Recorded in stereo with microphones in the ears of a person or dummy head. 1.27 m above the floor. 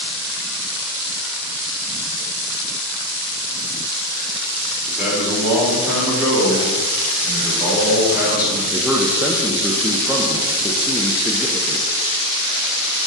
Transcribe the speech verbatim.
That was a long time ago, and it was all past. They heard a sentence or two from him that seemed significant.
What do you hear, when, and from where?
4.9 s a man speaking: 5° right (ahead or behind), 3 m
8.7 s a man speaking: 10° right (ahead or behind), 0.7 m